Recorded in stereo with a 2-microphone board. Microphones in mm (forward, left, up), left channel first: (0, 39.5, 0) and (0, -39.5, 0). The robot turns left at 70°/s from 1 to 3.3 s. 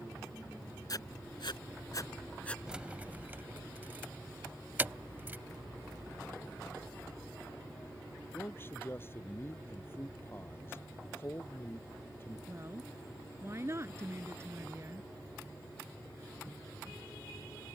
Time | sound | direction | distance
0.9 | writing | 55° left (ahead or behind) | ?
2.7 | keys jangling | 10° right (ahead or behind) | ?
8.3 | a man speaking | 30° left (ahead or behind) | ?
12.5 | a woman speaking | 35° right (ahead or behind) | ?